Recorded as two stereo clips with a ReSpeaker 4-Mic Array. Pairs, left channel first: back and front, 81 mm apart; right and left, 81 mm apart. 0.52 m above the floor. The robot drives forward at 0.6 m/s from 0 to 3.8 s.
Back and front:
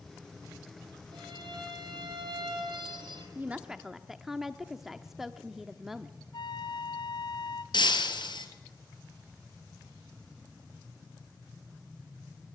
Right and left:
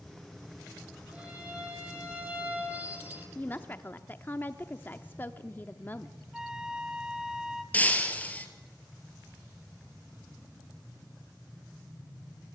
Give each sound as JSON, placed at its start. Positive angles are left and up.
{"t": 1.1, "sound": "a violin", "azimuth_deg": 15, "distance_m": 5.5}
{"t": 3.4, "sound": "a woman speaking", "azimuth_deg": -40, "distance_m": 0.8}
{"t": 6.3, "sound": "a flute", "azimuth_deg": 170, "distance_m": 2.5}
{"t": 7.7, "sound": "breaking glass", "azimuth_deg": -160, "distance_m": 2.5}